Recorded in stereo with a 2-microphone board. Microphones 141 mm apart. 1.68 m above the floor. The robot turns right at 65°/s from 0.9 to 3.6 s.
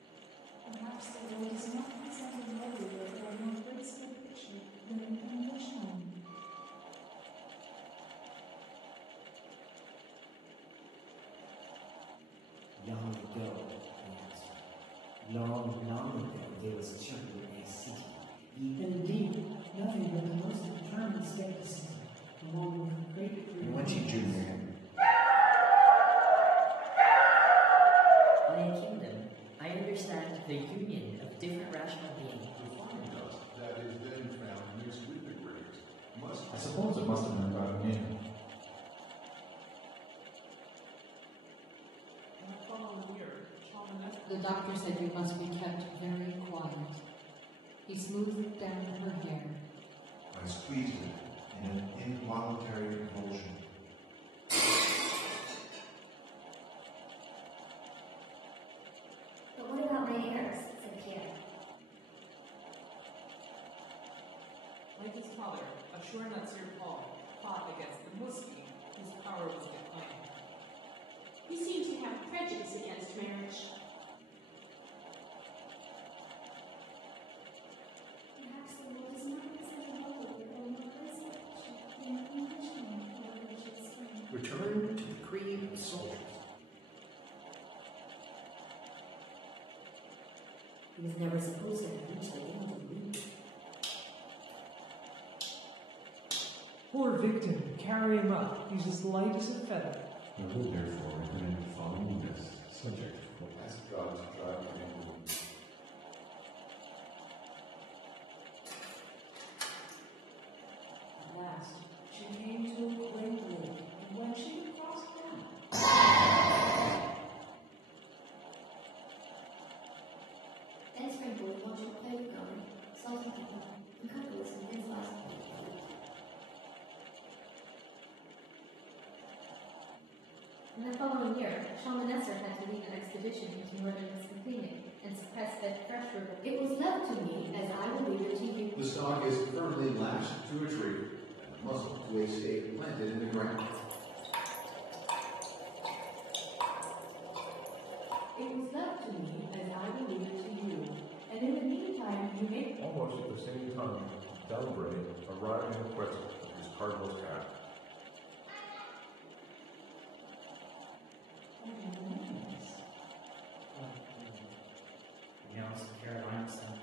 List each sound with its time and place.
0.7 s a woman speaking: 70° right, 0.7 m; by 6.2 s 105° left, 0.7 m
6.2 s a squeak: 55° right (ahead or behind), 1.5 m
12.8 s a man speaking: 45° right (ahead or behind), 1.2 m
18.8 s a man speaking: 55° left (ahead or behind), 0.8 m
23.6 s a man speaking: 75° left (ahead or behind), 0.6 m
25.0 s a dog barking: 25° left (ahead or behind), 1.3 m
28.5 s a man speaking: 5° right (ahead or behind), 0.6 m
32.5 s a man speaking: 30° right (ahead or behind), 0.9 m
36.5 s a man speaking: 40° left (ahead or behind), 0.7 m
42.4 s a woman speaking: 55° right (ahead or behind), 0.6 m
44.3 s a woman speaking: 40° left (ahead or behind), 0.6 m
50.3 s a man speaking: 70° left (ahead or behind), 1.8 m
54.5 s breaking glass: 30° right (ahead or behind), 2.0 m
59.6 s a woman speaking: 70° right (ahead or behind), 1.1 m
65.0 s a woman speaking: 50° right (ahead or behind), 0.9 m
71.5 s a woman speaking: 50° right (ahead or behind), 0.7 m
78.4 s a woman speaking: 85° left, 2.0 m
84.3 s a man speaking: 10° right (ahead or behind), 0.8 m
91.0 s a woman speaking: 50° right (ahead or behind), 1.0 m
93.1 s a finger snap: 25° right (ahead or behind), 1.2 m
96.9 s a woman speaking: 40° right (ahead or behind), 0.6 m
100.4 s a man speaking: 70° right (ahead or behind), 1.3 m
103.5 s a man speaking: 75° left (ahead or behind), 1.4 m
105.3 s crushing: 25° right (ahead or behind), 1.4 m
108.7 s keys jangling: 30° left (ahead or behind), 0.6 m
111.2 s a woman speaking: 65° left (ahead or behind), 1.0 m
115.7 s a shout: 25° left (ahead or behind), 0.5 m
120.9 s a woman speaking: 85° left, 2.0 m
125.2 s crumpling: 65° left (ahead or behind), 1.8 m
130.8 s a woman speaking: 60° right (ahead or behind), 0.7 m
136.4 s a woman speaking: 65° left (ahead or behind), 1.3 m
138.8 s a man speaking: 75° left (ahead or behind), 1.6 m
143.6 s dripping: 40° left (ahead or behind), 0.6 m
148.4 s a woman speaking: 70° left (ahead or behind), 1.7 m
152.8 s a man speaking: 20° right (ahead or behind), 0.7 m
158.4 s a child speaking: 40° right (ahead or behind), 0.9 m
161.6 s a woman speaking: 55° left (ahead or behind), 1.3 m
165.4 s a man speaking: 80° right, 1.0 m